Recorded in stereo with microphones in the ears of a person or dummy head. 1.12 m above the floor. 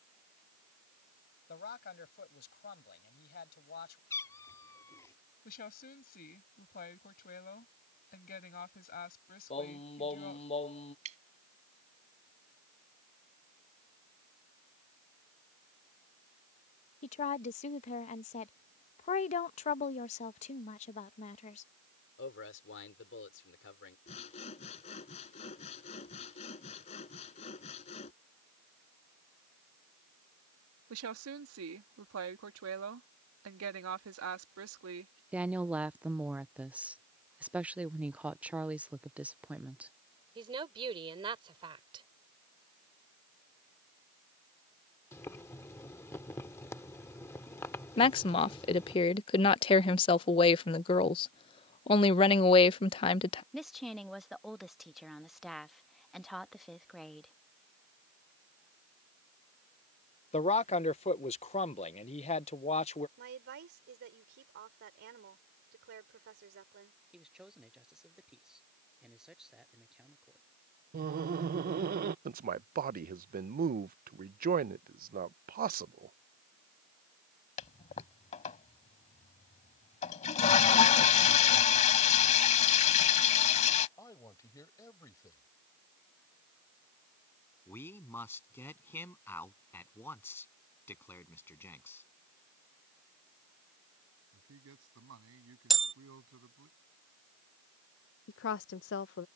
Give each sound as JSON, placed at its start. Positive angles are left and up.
{"t": 1.5, "sound": "a man speaking", "side_deg": 65}
{"t": 4.1, "sound": "a cat meowing", "side_deg": 20}
{"t": 5.5, "sound": "a woman speaking", "side_deg": 60}
{"t": 9.5, "sound": "singing", "side_deg": 40}
{"t": 11.1, "sound": "dripping", "side_deg": -40}
{"t": 17.0, "sound": "a woman speaking", "side_deg": 45}
{"t": 22.2, "sound": "a man speaking", "side_deg": 80}
{"t": 24.1, "sound": "sawing", "side_deg": 40}
{"t": 30.9, "sound": "a woman speaking", "side_deg": -80}
{"t": 35.3, "sound": "a woman speaking", "side_deg": -5}
{"t": 40.4, "sound": "a woman speaking", "side_deg": -25}
{"t": 45.1, "sound": "boiling", "side_deg": 20}
{"t": 48.0, "sound": "a woman speaking", "side_deg": 35}
{"t": 53.5, "sound": "a woman speaking", "side_deg": 10}
{"t": 60.3, "sound": "a man speaking", "side_deg": 35}
{"t": 63.2, "sound": "a woman speaking", "side_deg": -55}
{"t": 67.1, "sound": "a man speaking", "side_deg": 0}
{"t": 70.9, "sound": "laughter", "side_deg": -40}
{"t": 72.2, "sound": "a man speaking", "side_deg": -40}
{"t": 77.6, "sound": "a toilet flushing", "side_deg": 45}
{"t": 84.0, "sound": "a man speaking", "side_deg": 25}
{"t": 87.7, "sound": "a man speaking", "side_deg": 15}
{"t": 94.3, "sound": "a man speaking", "side_deg": -75}
{"t": 95.7, "sound": "a bell", "side_deg": 0}
{"t": 98.3, "sound": "a woman speaking", "side_deg": 85}